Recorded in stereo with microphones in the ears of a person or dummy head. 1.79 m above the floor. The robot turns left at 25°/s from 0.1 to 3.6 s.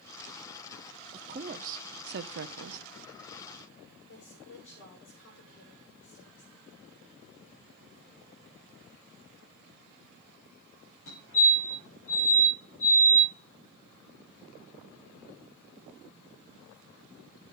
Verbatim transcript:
Of course, said Freckles. This Lynch law was complicated.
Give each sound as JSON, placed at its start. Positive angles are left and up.
{"t": 1.1, "sound": "a woman speaking", "side_deg": -35, "distance_m": 0.9}
{"t": 4.1, "sound": "a woman speaking", "side_deg": 65, "distance_m": 7.5}
{"t": 11.1, "sound": "a fire alarm", "side_deg": 75, "distance_m": 7.5}